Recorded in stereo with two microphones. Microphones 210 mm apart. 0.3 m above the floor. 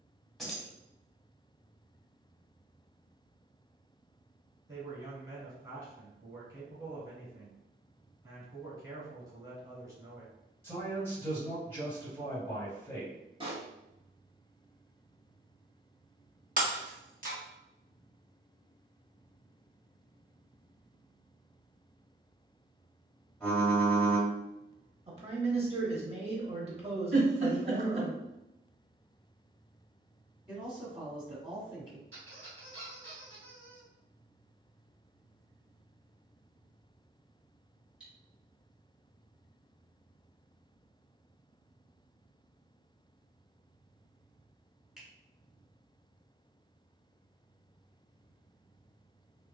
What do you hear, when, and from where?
0.4 s keys jangling: centre (ahead or behind), 0.9 m
4.7 s a man speaking: 20° right (ahead or behind), 1.4 m
10.6 s a man speaking: 10° left (ahead or behind), 2.0 m
13.4 s a pop: 25° right (ahead or behind), 0.9 m
16.6 s breaking glass: 40° right (ahead or behind), 0.8 m
23.4 s typing on a keyboard: centre (ahead or behind), 1.9 m
25.1 s a man speaking: 30° right (ahead or behind), 1.0 m
27.1 s a giggle: 65° right (ahead or behind), 1.1 m
30.5 s a man speaking: 25° right (ahead or behind), 1.9 m
32.1 s a squeak: 70° right (ahead or behind), 0.9 m
38.0 s cutlery clinking: 5° right (ahead or behind), 1.4 m
45.0 s a finger snap: 5° right (ahead or behind), 1.2 m